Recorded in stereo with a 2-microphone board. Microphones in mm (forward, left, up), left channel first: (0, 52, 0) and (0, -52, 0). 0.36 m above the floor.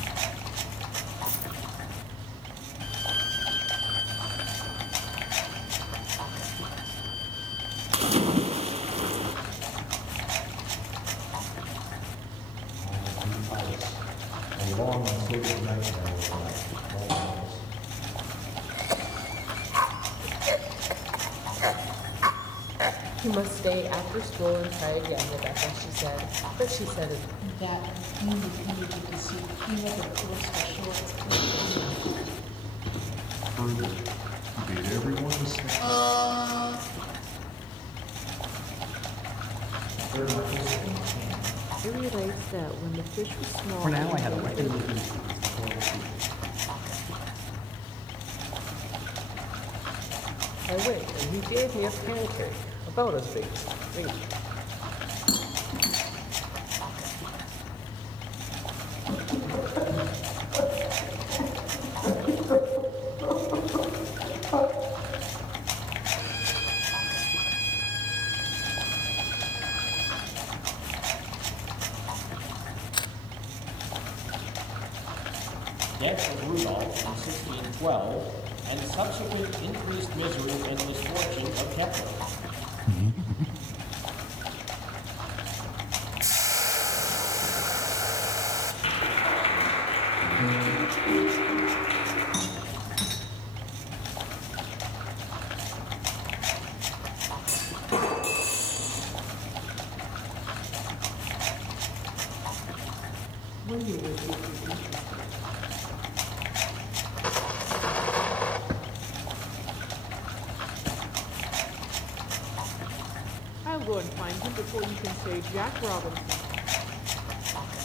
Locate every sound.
1.2 s a dropped coin: 25° right (ahead or behind), 2 m
2.8 s a violin: 10° left (ahead or behind), 4.5 m
7.9 s a splash: 85° right, 1.0 m
12.8 s a man speaking: 35° left (ahead or behind), 3 m
17.1 s a thud: 60° right (ahead or behind), 10 m
18.7 s a cough: 35° right (ahead or behind), 1.5 m
23.2 s a woman speaking: 35° right (ahead or behind), 1.6 m
27.4 s a woman speaking: 65° left (ahead or behind), 3 m
31.2 s breaking glass: 60° left (ahead or behind), 2.5 m
33.3 s a man speaking: 5° left (ahead or behind), 2.5 m
35.8 s a blender: 45° left (ahead or behind), 1.7 m
40.0 s a man speaking: 80° right, 9.5 m
41.8 s a woman speaking: 20° left (ahead or behind), 0.9 m
43.8 s a man speaking: 15° right (ahead or behind), 2.0 m
50.7 s a man speaking: 30° left (ahead or behind), 1.1 m
55.3 s a rattle: 50° left (ahead or behind), 3 m
59.1 s laughter: 35° left (ahead or behind), 4 m
66.2 s a violin: 25° left (ahead or behind), 3.5 m
72.9 s a camera shutter: 45° left (ahead or behind), 0.5 m
76.0 s a man speaking: 70° right (ahead or behind), 2.5 m
82.9 s breathing: 15° right (ahead or behind), 1.5 m
86.2 s frying: 30° right (ahead or behind), 2 m
88.8 s a clap: 75° left (ahead or behind), 5 m
92.3 s a rattle: centre (ahead or behind), 3.5 m
97.5 s a clunk: 90° left, 6.5 m
103.6 s a woman speaking: 20° right (ahead or behind), 3.5 m
107.2 s sawing: 15° left (ahead or behind), 1.3 m
108.7 s a drawer: 40° right (ahead or behind), 1.5 m
113.7 s a woman speaking: 20° left (ahead or behind), 0.8 m